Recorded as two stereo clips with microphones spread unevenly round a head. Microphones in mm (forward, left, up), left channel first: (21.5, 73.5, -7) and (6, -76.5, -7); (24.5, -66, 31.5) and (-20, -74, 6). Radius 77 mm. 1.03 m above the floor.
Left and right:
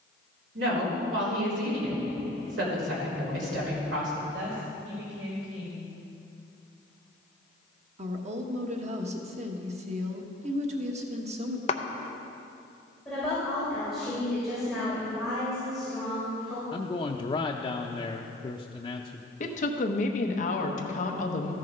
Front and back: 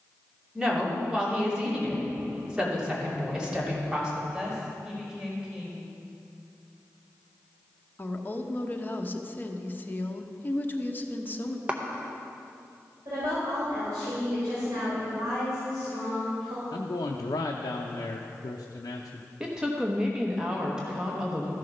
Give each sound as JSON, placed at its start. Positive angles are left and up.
{"t": 0.6, "sound": "a woman speaking", "azimuth_deg": -100, "distance_m": 3.5}
{"t": 4.3, "sound": "a woman speaking", "azimuth_deg": -90, "distance_m": 3.5}
{"t": 8.0, "sound": "a woman speaking", "azimuth_deg": -50, "distance_m": 1.2}
{"t": 11.7, "sound": "a clap", "azimuth_deg": 135, "distance_m": 0.6}
{"t": 13.1, "sound": "a woman speaking", "azimuth_deg": 175, "distance_m": 4.5}
{"t": 16.7, "sound": "a man speaking", "azimuth_deg": 25, "distance_m": 0.5}
{"t": 19.4, "sound": "a woman speaking", "azimuth_deg": 125, "distance_m": 1.0}